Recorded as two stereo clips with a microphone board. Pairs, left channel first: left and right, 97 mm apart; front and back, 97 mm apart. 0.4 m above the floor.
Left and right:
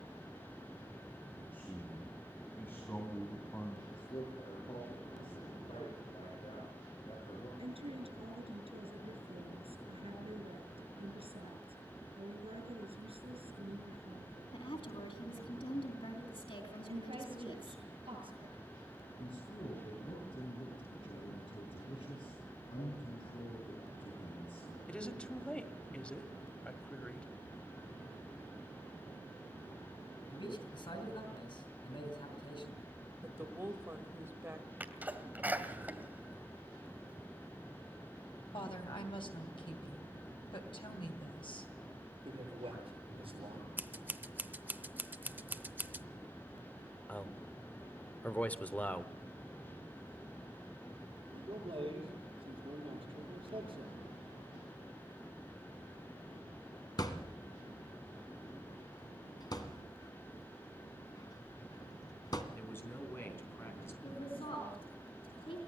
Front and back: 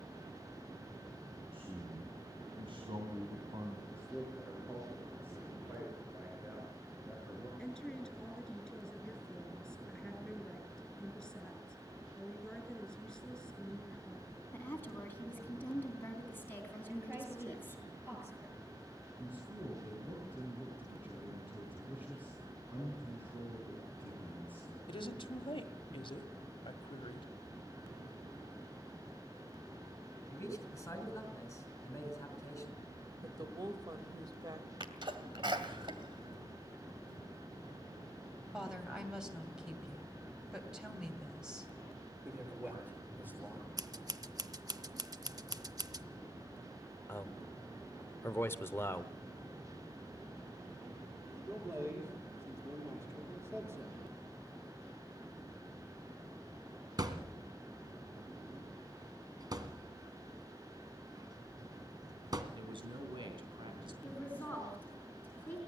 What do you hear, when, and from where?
1.5 s a man speaking: 160° left, 4.5 m; by 3.8 s 155° left, 2.5 m
3.9 s a man speaking: 115° left, 5.5 m
7.6 s a woman speaking: 85° right, 6 m
14.5 s a woman speaking: 70° left, 3.5 m
16.9 s a woman speaking: 115° right, 7 m
19.2 s a man speaking: 110° left, 5 m
24.9 s a woman speaking: 10° left, 1.6 m
30.3 s a man speaking: 60° left, 4.5 m
33.2 s a woman speaking: 150° right, 1.8 m
34.8 s a sneeze: 160° right, 2.5 m
38.5 s a woman speaking: 100° left, 2.5 m
42.2 s a man speaking: 105° right, 9 m
43.8 s scissors: 155° right, 0.7 m
47.1 s a man speaking: 30° left, 1.0 m
51.3 s a man speaking: 115° right, 9 m
57.0 s a thud: 135° left, 1.9 m
62.5 s a man speaking: 155° left, 3.5 m
64.0 s a woman speaking: 70° left, 5 m